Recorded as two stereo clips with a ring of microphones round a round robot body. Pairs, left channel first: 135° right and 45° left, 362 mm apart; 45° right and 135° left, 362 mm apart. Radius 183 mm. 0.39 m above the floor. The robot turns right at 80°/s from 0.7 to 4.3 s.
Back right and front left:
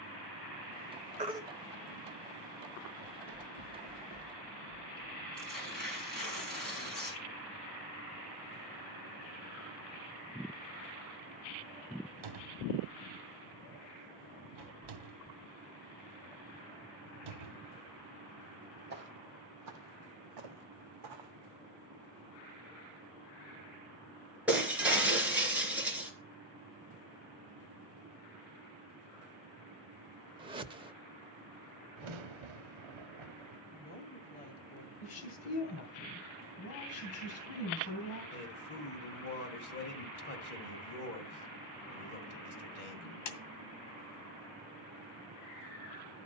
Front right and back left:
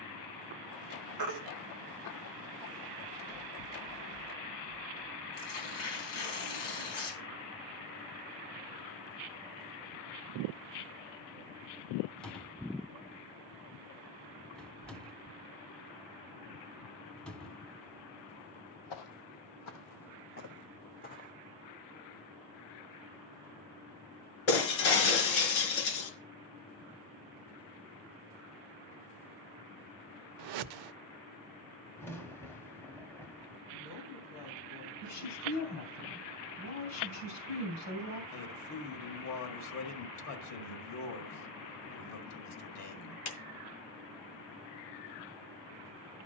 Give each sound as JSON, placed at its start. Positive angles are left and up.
{"t": 1.2, "sound": "a baby crying", "azimuth_deg": 110, "distance_m": 1.1}
{"t": 3.0, "sound": "running footsteps", "azimuth_deg": -140, "distance_m": 1.7}
{"t": 5.4, "sound": "tearing paper", "azimuth_deg": -45, "distance_m": 4.5}
{"t": 12.2, "sound": "a cupboard door", "azimuth_deg": 45, "distance_m": 1.0}
{"t": 18.9, "sound": "footsteps", "azimuth_deg": -20, "distance_m": 1.2}
{"t": 24.5, "sound": "breaking glass", "azimuth_deg": -40, "distance_m": 3.0}
{"t": 30.4, "sound": "a whoosh", "azimuth_deg": 120, "distance_m": 0.5}
{"t": 32.0, "sound": "a crack", "azimuth_deg": 40, "distance_m": 1.0}
{"t": 33.7, "sound": "a woman speaking", "azimuth_deg": -70, "distance_m": 2.0}
{"t": 35.0, "sound": "a woman speaking", "azimuth_deg": -85, "distance_m": 3.0}
{"t": 38.3, "sound": "a man speaking", "azimuth_deg": -80, "distance_m": 2.0}
{"t": 43.2, "sound": "a clap", "azimuth_deg": -105, "distance_m": 1.8}